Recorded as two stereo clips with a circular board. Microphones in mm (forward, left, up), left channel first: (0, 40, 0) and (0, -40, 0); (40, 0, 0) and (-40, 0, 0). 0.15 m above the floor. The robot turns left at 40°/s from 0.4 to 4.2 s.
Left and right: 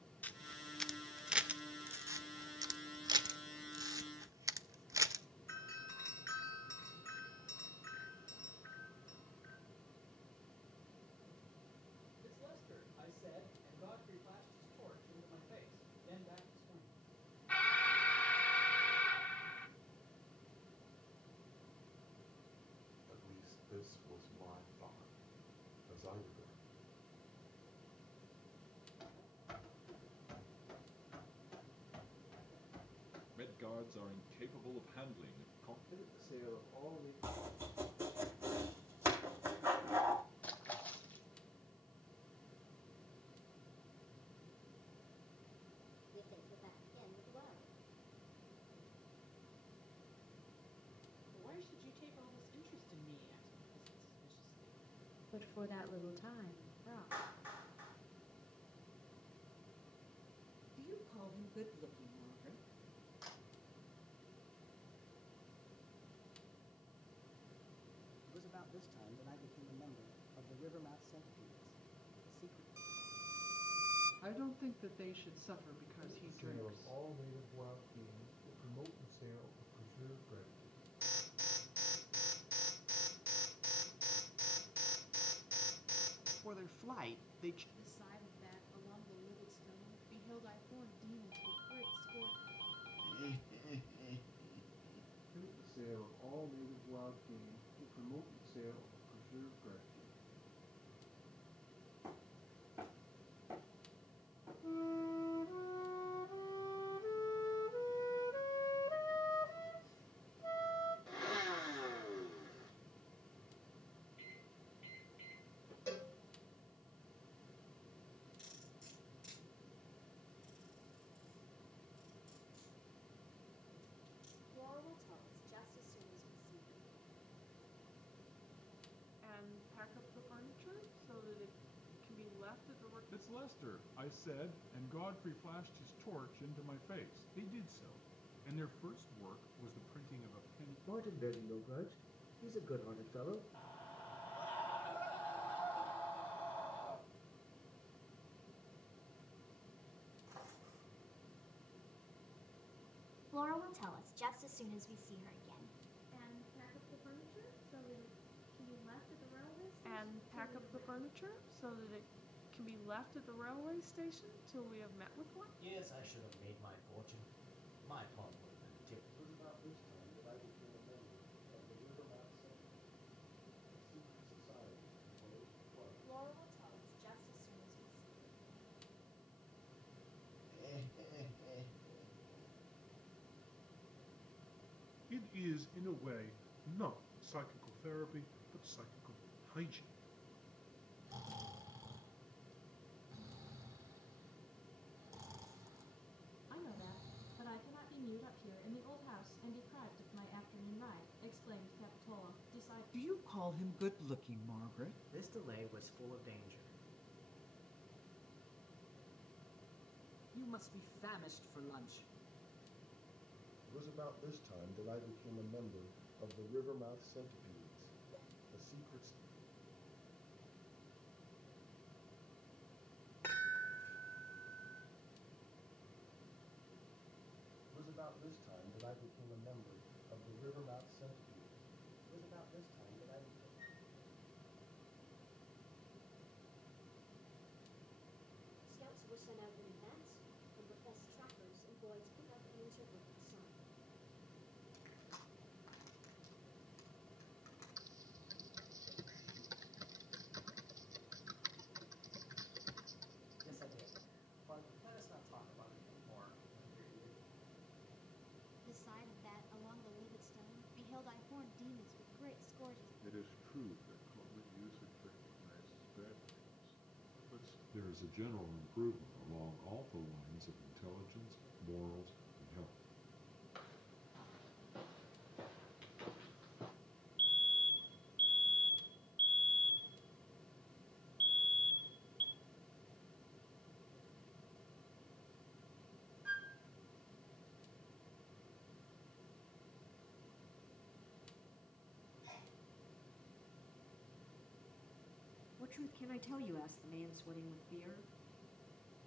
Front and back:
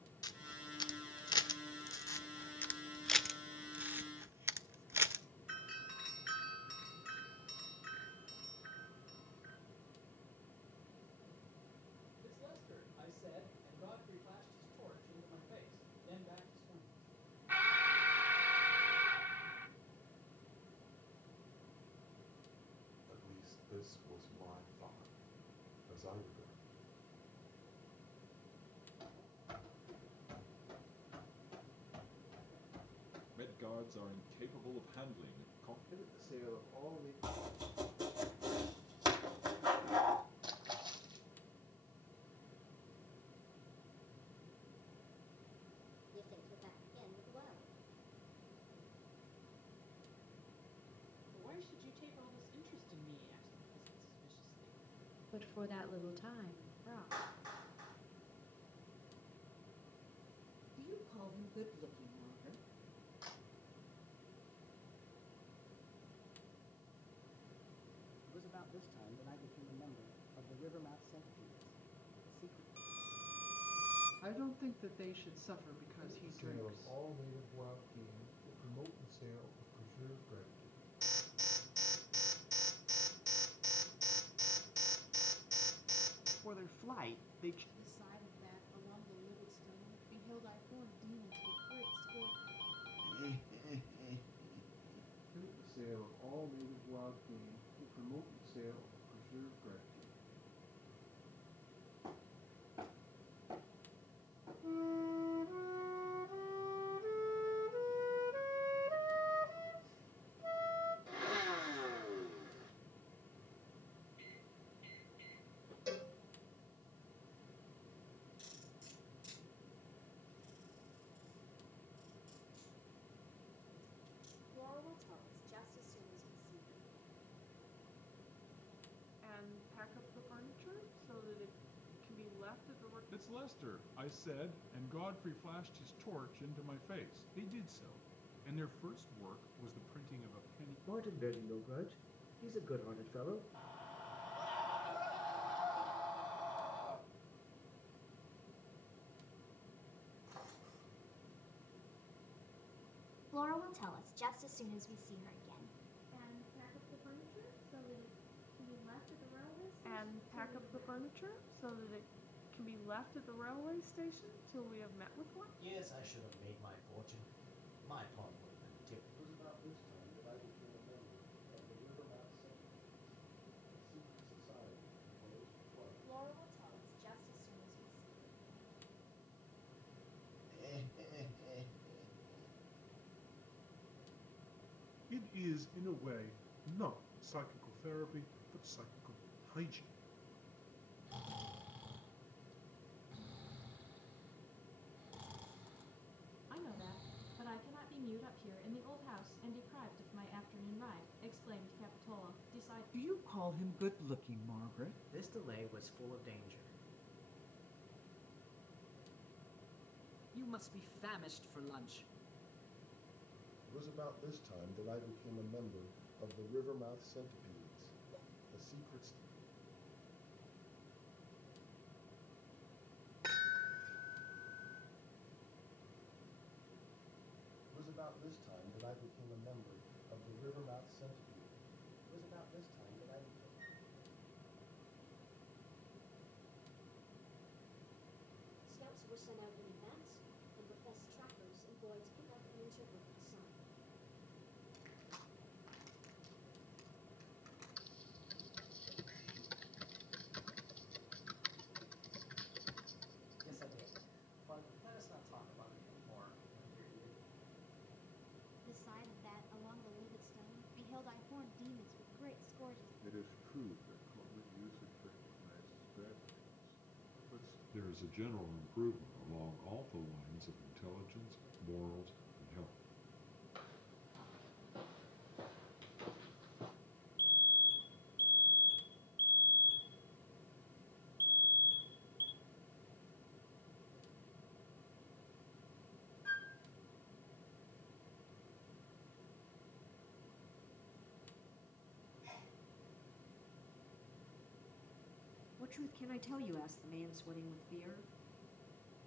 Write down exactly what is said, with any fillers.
This was my thought as I regard it. Medguards are incapable of handling the cockpit. The sale of all the... Distance with that end of the world. Why should you take all this interest in me? But for that little time, Brock. Do you call him good looking, Margaret? It was about this time that I became a member of the Rivermouth Centipedes, a secret... I don't think that they should suffer because he drinks. The sale of all native wild game will promote the sale of preserved gratitude. For their flight, they... Beside of that, along the livid stone, beheld I horned demons with great scorn. The sale of all native wild game will promote the sale of preserved gratitude. Laura will tell us just as soon as we see her again. And pack up the furniture so that it can be left at the work. It's Lester, I said, and Godfrey flashed his torch into my face. They did so, and their first work was the printing of a penny. Martin bears you no grudge. He's a good-hearted fellow. Laura will tell us just as soon as we see her again. And pack up the furniture so that it can be left at the railway station. And pack up the furniture so that it can be left at the railway station till we have met with one? Yes, I should have made my fortune. My part would have been tipped. It was about this time that I became a member of the Rivermouth Centipedes, a secret society composed of twelve. Laura will tell us just as soon as we see her again. It is, in a way, not psychical therapy, but psychical hygiene. I know that, but I cannot be mewed up here in the old house and deprived of my afternoon ride, exclaimed Capitola, deciding. Do you call him good-looking, Margaret? This delay was full of danger. You must be famished for lunch. It was about this time that I became a member of the Rivermouth Centipedes, a secret... It was about this time that I became a member of the Rivermouth Centipedes. It was about this time that I became... Scouts were sent out in advance, and professed trackers employed to pick up and interpret the sign. Yes, I did. But let us not talk about it anymore, my dear Edith. Beside of that, along the livid stone, beheld I horned demons with great scourges. It is true that common usage recognizes bad things, but there is a general improvement along all the lines of intelligence, morals, and health. What truth can I tell you? Asked the man, sweating with fear.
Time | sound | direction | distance
0.2 | a camera shutter | 25° left | 0.5 m
5.5 | a doorbell | 105° left | 2.5 m
12.2 | a man speaking | 155° right | 7 m
17.5 | an alarm | 150° left | 1.0 m
23.1 | a man speaking | 155° right | 8 m
29.0 | running footsteps | 175° right | 5 m
33.4 | a man speaking | 160° right | 2 m
35.9 | a man speaking | 135° left | 5 m
37.2 | chopping | 145° right | 2 m
40.4 | a splash | 160° left | 1.1 m
46.1 | a woman speaking | 150° left | 5.5 m
51.3 | a woman speaking | 170° left | 7.5 m
55.3 | a woman speaking | 70° left | 2.0 m
57.1 | a clap | 155° right | 5.5 m
60.8 | a woman speaking | 175° right | 3 m
63.2 | a camera shutter | straight behind | 4.5 m
68.3 | a man speaking | 10° left | 1.1 m
72.8 | a violin | 125° right | 0.8 m
74.2 | a woman speaking | 145° right | 1.9 m
76.0 | a man speaking | 135° right | 5.5 m
81.0 | an alarm | 145° right | 3 m
86.4 | a woman speaking | 15° right | 1.1 m
87.8 | a woman speaking | straight behind | 2.5 m
91.3 | a ringtone | 140° right | 1.9 m
93.0 | laughter | 150° left | 2 m
95.3 | a man speaking | straight behind | 4 m
102.0 | hammering | 145° right | 8.5 m
104.6 | a flute | 135° left | 1.2 m
111.1 | a blender | 175° left | 5 m
114.2 | a microwave | 170° right | 8 m
115.9 | a cowbell | 150° left | 5 m
118.4 | cutlery clinking | 175° left | 8 m
124.5 | a woman speaking | 135° left | 6.5 m
129.2 | a woman speaking | 135° right | 1.6 m
133.1 | a man speaking | 105° left | 1.1 m
137.3 | a man speaking | 95° left | 1.2 m
140.8 | a man speaking | 85° left | 2 m
143.5 | a scream | 155° left | 7.5 m
150.3 | a drawer | 135° right | 4 m
153.3 | a woman speaking | 30° right | 1.4 m
156.1 | a woman speaking | 165° left | 2.5 m
159.8 | a woman speaking | 10° right | 1.0 m
165.6 | a man speaking | 160° right | 8 m
169.1 | a man speaking | 165° right | 9 m
176.1 | a woman speaking | 170° left | 8.5 m
180.5 | laughter | 145° left | 6.5 m
185.1 | a man speaking | 160° right | 1.9 m
191.1 | snoring | 120° right | 1.4 m
196.5 | a woman speaking | 110° left | 4 m
202.9 | a woman speaking | 170° right | 1.2 m
205.1 | a man speaking | 130° right | 2 m
210.3 | a man speaking | 90° left | 1.6 m
213.7 | a man speaking | 140° right | 3 m
218.1 | a clink | 160° right | 9.5 m
223.2 | a chime | 150° left | 7.5 m
227.7 | a man speaking | 150° right | 9.5 m
232.1 | a man speaking | 145° right | 4.5 m
233.6 | a flute | 160° right | 5 m
238.7 | a woman speaking | 150° right | 5 m
244.7 | crushing | 140° left | 3 m
247.8 | typing on a keyboard | 70° right | 0.6 m
253.4 | a man speaking | 150° right | 6.5 m
258.6 | a woman speaking | 160° right | 1.6 m
263.0 | a man speaking | 175° left | 2 m
267.7 | a man speaking | 125° right | 2.5 m
273.6 | footsteps | straight behind | 8 m
277.2 | a fire alarm | 160° left | 2.5 m
286.2 | a flute | 45° right | 0.9 m
292.2 | a sneeze | 130° left | 5 m
295.6 | a woman speaking | 50° left | 1.7 m